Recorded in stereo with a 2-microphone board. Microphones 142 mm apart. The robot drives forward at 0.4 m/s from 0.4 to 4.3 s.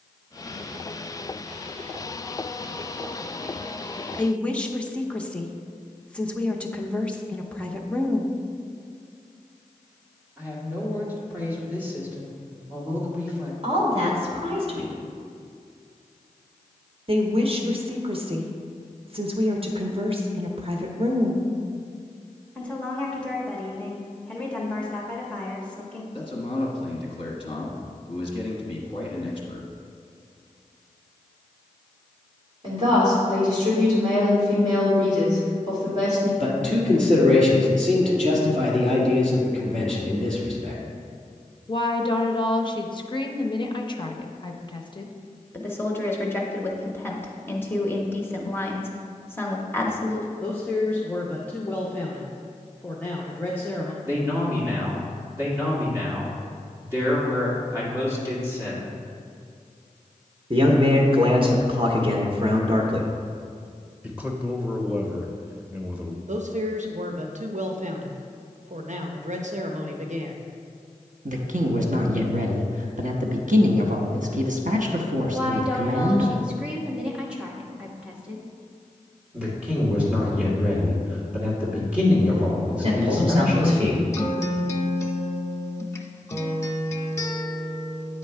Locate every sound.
4.2 s a woman speaking: 10° left (ahead or behind), 0.6 m
10.4 s a woman speaking: 15° right (ahead or behind), 1.7 m
13.6 s a woman speaking: 45° right (ahead or behind), 1.6 m
17.1 s a woman speaking: 45° right (ahead or behind), 0.6 m
22.6 s a woman speaking: 10° left (ahead or behind), 1.2 m
26.1 s a man speaking: 40° left (ahead or behind), 1.3 m
32.6 s a woman speaking: 40° right (ahead or behind), 2.5 m
36.4 s a man speaking: 65° right (ahead or behind), 2.5 m
41.7 s a woman speaking: 35° left (ahead or behind), 0.6 m
45.5 s a woman speaking: 15° left (ahead or behind), 0.7 m
50.4 s a man speaking: 15° left (ahead or behind), 0.6 m
54.0 s a man speaking: 20° right (ahead or behind), 1.8 m
60.5 s a man speaking: 40° right (ahead or behind), 0.6 m
64.0 s a man speaking: 10° right (ahead or behind), 0.7 m
66.3 s a man speaking: 60° right (ahead or behind), 0.5 m
71.2 s a man speaking: 70° right (ahead or behind), 0.8 m
75.3 s a woman speaking: 5° right (ahead or behind), 1.0 m
79.3 s a man speaking: 10° right (ahead or behind), 2.0 m
82.8 s a man speaking: 40° right (ahead or behind), 1.4 m
84.1 s a guitar: 20° left (ahead or behind), 0.5 m